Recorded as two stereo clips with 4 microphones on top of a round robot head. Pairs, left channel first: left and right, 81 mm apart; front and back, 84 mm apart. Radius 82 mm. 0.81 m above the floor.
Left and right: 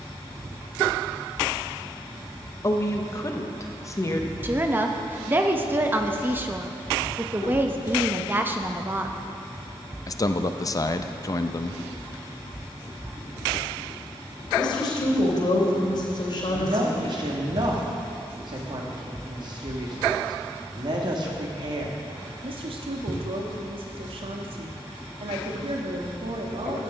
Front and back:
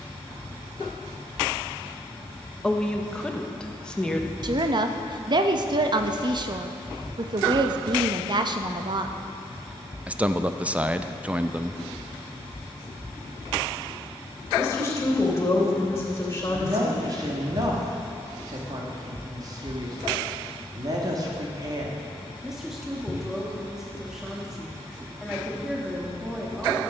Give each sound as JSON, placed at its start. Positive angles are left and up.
{"t": 2.6, "sound": "a woman speaking", "azimuth_deg": 75, "distance_m": 1.1}
{"t": 4.4, "sound": "a woman speaking", "azimuth_deg": -155, "distance_m": 0.7}
{"t": 10.1, "sound": "a man speaking", "azimuth_deg": 110, "distance_m": 0.6}
{"t": 14.6, "sound": "a woman speaking", "azimuth_deg": 60, "distance_m": 3.0}
{"t": 16.5, "sound": "a woman speaking", "azimuth_deg": -130, "distance_m": 1.5}
{"t": 22.4, "sound": "a woman speaking", "azimuth_deg": -95, "distance_m": 1.2}